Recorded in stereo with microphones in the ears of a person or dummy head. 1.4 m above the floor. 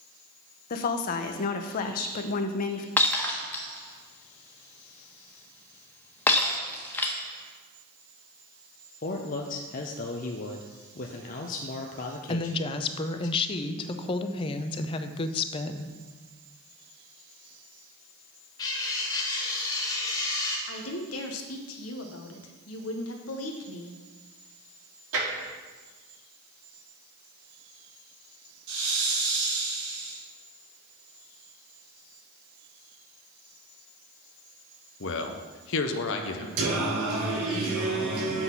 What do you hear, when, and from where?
0.7 s a woman speaking: 45° left (ahead or behind), 0.7 m
3.0 s breaking glass: 15° left (ahead or behind), 1.2 m
9.0 s a man speaking: 45° left (ahead or behind), 0.6 m
12.3 s a woman speaking: 35° left (ahead or behind), 0.6 m
18.6 s cutlery clinking: 25° left (ahead or behind), 1.7 m
20.7 s a woman speaking: 75° left (ahead or behind), 1.1 m
25.1 s tapping: 80° right, 4 m
28.7 s a hiss: 75° right (ahead or behind), 4 m
35.0 s a man speaking: 75° left (ahead or behind), 0.7 m
36.6 s singing: 75° right (ahead or behind), 3 m